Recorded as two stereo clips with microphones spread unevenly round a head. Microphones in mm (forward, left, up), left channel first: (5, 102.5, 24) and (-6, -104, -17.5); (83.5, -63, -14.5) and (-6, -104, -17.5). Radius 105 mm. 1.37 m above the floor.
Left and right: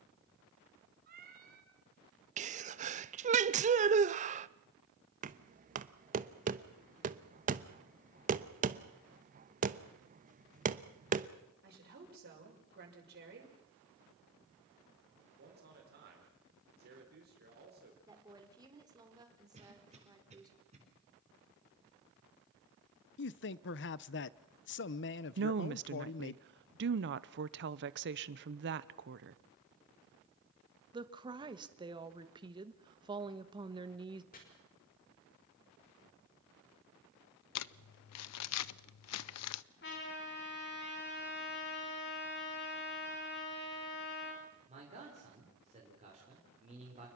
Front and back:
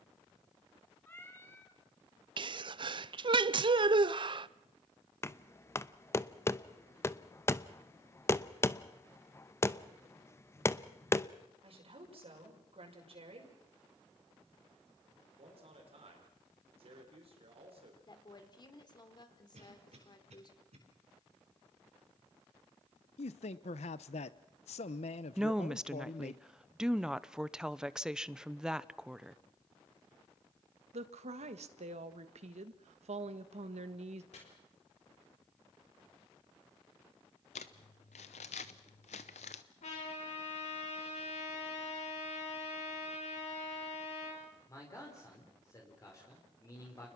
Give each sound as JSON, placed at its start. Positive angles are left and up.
{"t": 1.1, "sound": "a cat meowing", "azimuth_deg": -40, "distance_m": 3.5}
{"t": 2.4, "sound": "a sneeze", "azimuth_deg": -135, "distance_m": 0.6}
{"t": 5.2, "sound": "knocking", "azimuth_deg": -35, "distance_m": 0.8}
{"t": 11.6, "sound": "a woman speaking", "azimuth_deg": -140, "distance_m": 6.0}
{"t": 15.4, "sound": "a man speaking", "azimuth_deg": -140, "distance_m": 4.0}
{"t": 18.1, "sound": "a woman speaking", "azimuth_deg": -20, "distance_m": 3.5}
{"t": 19.5, "sound": "a cough", "azimuth_deg": -155, "distance_m": 6.0}
{"t": 23.2, "sound": "a man speaking", "azimuth_deg": 50, "distance_m": 0.6}
{"t": 25.4, "sound": "a woman speaking", "azimuth_deg": -75, "distance_m": 0.9}
{"t": 30.9, "sound": "a woman speaking", "azimuth_deg": -165, "distance_m": 1.3}
{"t": 34.3, "sound": "chopping", "azimuth_deg": 35, "distance_m": 4.5}
{"t": 37.5, "sound": "crumpling", "azimuth_deg": 70, "distance_m": 0.5}
{"t": 39.8, "sound": "a trumpet", "azimuth_deg": 45, "distance_m": 5.5}
{"t": 44.7, "sound": "a man speaking", "azimuth_deg": -30, "distance_m": 5.0}